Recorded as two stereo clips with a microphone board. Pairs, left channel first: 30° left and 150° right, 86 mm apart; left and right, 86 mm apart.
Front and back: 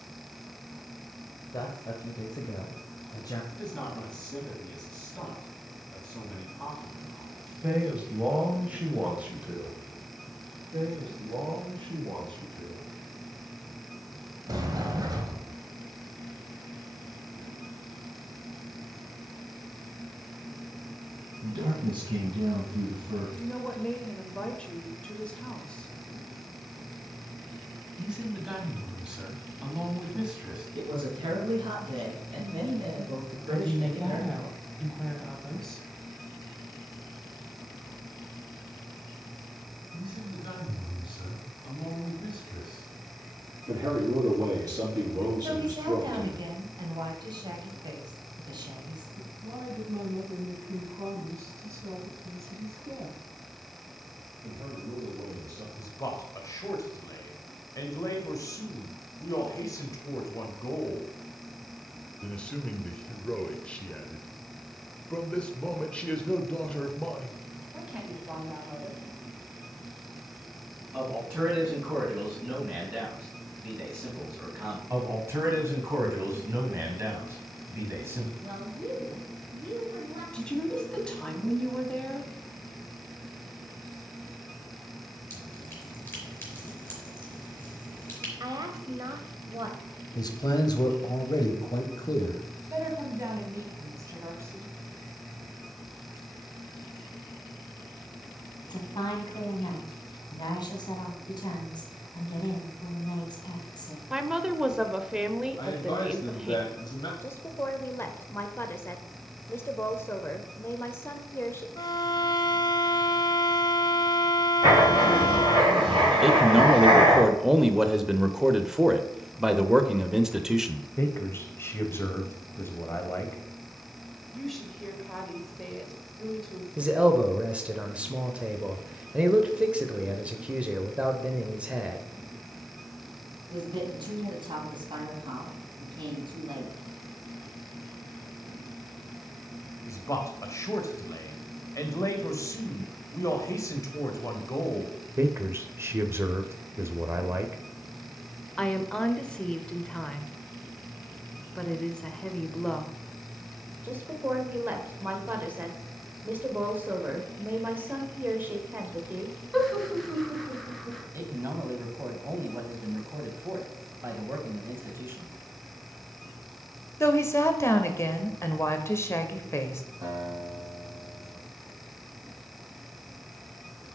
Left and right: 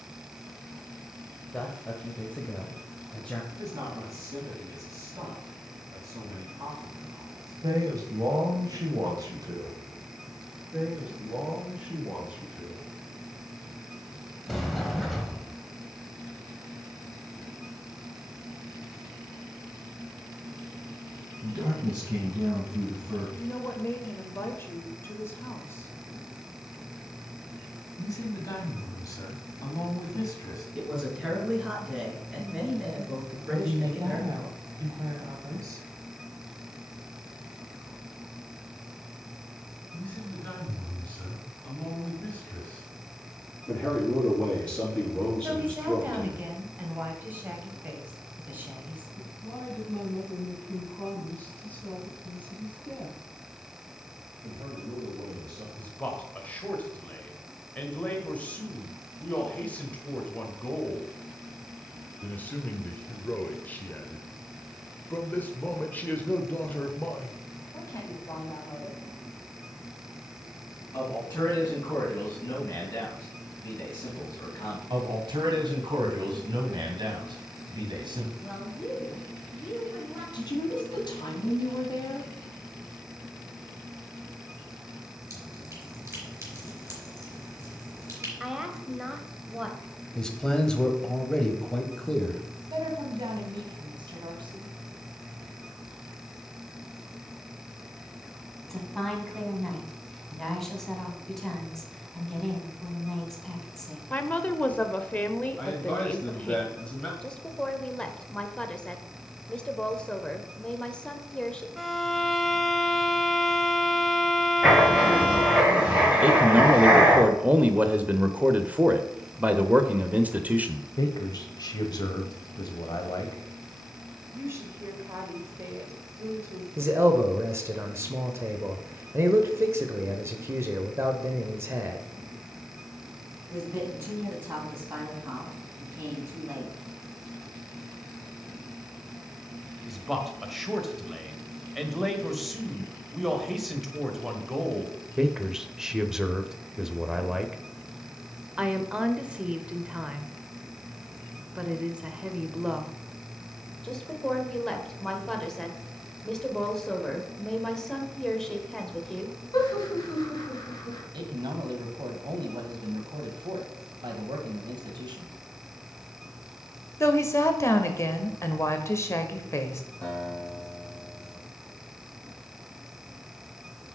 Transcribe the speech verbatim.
That's a few days ago. And Jack does not want sympathy as a stunt, like so many popular novels. Stay as long as she wants you to. Stay as long as she wants you to. Darkness came down through the fur. You know what made him invite you to his house? He's in the dining room, sir, along with Mistress. It was a terribly hot day, and many men in both the British and American army inquired others. He's in the dining room, sir, along with Mistress. When Harry rode away, something rose so in his throat. So he sat down again and wiped his shaggy face with a shaggy sleeve. Why did my mother make me promise to sell the place of his death? When Harry rode away, something but a short delay, and delay or soon, we all hasten towards one goal. Then assuming the heroic, she added, from this moment she is no daughter of mine. Where can't you find my mother? Of alternatives and cordials, no man doubts, be they simples or common. Of alternatives and cordials, no man doubts, be they simple. Well, really, really, did you notice the time when you were there? I asked not what. His plans were already quite clear. Better come down and meet him, Mister Darcy. It's a fine clear night, and I shall set off betimes and get in before the maids pack it so. My mother was of a family of the name of Ham. Just before we left, my father said, Mister Bolsover, may my son hear she... It can normally record only what has been recorded for it by the working of institution. Bakers, she observed, is what I like. You should hear Paddy say it. His elbow rested on a small table, and he looked fixedly at his accuser without bending his head. He was bitten too near the top of his spinal column. He came too late. It's but a short delay, and late or soon, we all hasten towards one goal. Bakers, she observed, is what I like. I am undeceived in time, but it is a heavy blow. Just before we left, my father said, Mister Bolsover, may my son here shake hands with you? It can normally record only what has been recorded for it by the working of institution. So he sat down again and wiped his shaggy face.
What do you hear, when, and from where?
1.5 s a man speaking: 15° left, 1.2 m
3.5 s a man speaking: 50° right, 3 m
7.6 s a man speaking: 80° right, 2 m
10.7 s a man speaking: 165° right, 3.5 m
14.5 s a sliding door: straight behind, 1.4 m
21.4 s a man speaking: 160° right, 3 m
23.4 s a woman speaking: 95° left, 1.4 m
28.0 s a man speaking: 130° left, 2.5 m
30.8 s a woman speaking: 170° right, 4 m
33.5 s a woman speaking: 55° right, 2 m
39.9 s a man speaking: 20° left, 4.5 m
43.7 s a man speaking: 165° left, 5.5 m
45.4 s a woman speaking: 150° right, 2.5 m
49.2 s a woman speaking: 160° left, 2.5 m
54.4 s a man speaking: 120° right, 2 m
55.8 s a man speaking: 30° left, 1.6 m
62.2 s a man speaking: 80° left, 1.1 m
67.7 s a man speaking: 135° left, 3 m
70.9 s a man speaking: 145° left, 3 m
74.9 s a man speaking: 95° right, 2.5 m
78.4 s a woman speaking: 165° right, 3.5 m
80.3 s a woman speaking: 110° left, 2 m
85.3 s dripping: 35° right, 4.5 m
88.4 s a woman speaking: 170° right, 1.3 m
90.2 s a man speaking: 10° left, 1.3 m
92.7 s a woman speaking: 100° right, 2.5 m
98.6 s a woman speaking: 5° left, 2.5 m
104.1 s a woman speaking: 140° left, 0.9 m
105.6 s a man speaking: 15° left, 1.7 m
107.2 s a woman speaking: 25° left, 1.0 m
111.8 s a violin: straight ahead, 0.6 m
114.6 s writing: 165° right, 5.5 m
116.2 s a man speaking: 75° right, 0.8 m
121.0 s a man speaking: 85° left, 1.4 m
124.3 s a woman speaking: 55° right, 1.7 m
126.8 s a man speaking: 85° right, 0.9 m
133.5 s a woman speaking: 150° right, 3 m
139.9 s a man speaking: straight ahead, 1.4 m
145.2 s a man speaking: 165° right, 0.9 m
148.6 s a woman speaking: 30° right, 0.9 m
153.8 s a woman speaking: 170° left, 1.4 m
159.5 s laughter: 120° left, 3 m
161.1 s a man speaking: 90° right, 1.7 m
167.0 s a woman speaking: 65° left, 1.1 m
170.0 s a guitar: 165° left, 5 m